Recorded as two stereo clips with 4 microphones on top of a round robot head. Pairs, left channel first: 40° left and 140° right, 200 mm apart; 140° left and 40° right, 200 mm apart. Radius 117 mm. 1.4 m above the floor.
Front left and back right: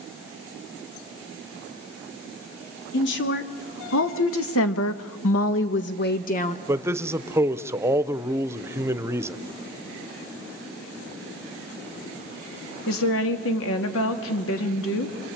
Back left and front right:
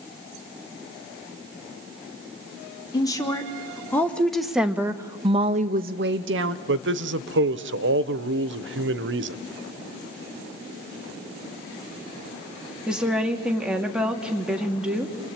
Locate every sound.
2.9 s a woman speaking: 70° left, 3 m; by 6.6 s 20° right, 1.4 m
6.7 s a man speaking: 65° right, 0.8 m
12.9 s a woman speaking: 50° left, 2.5 m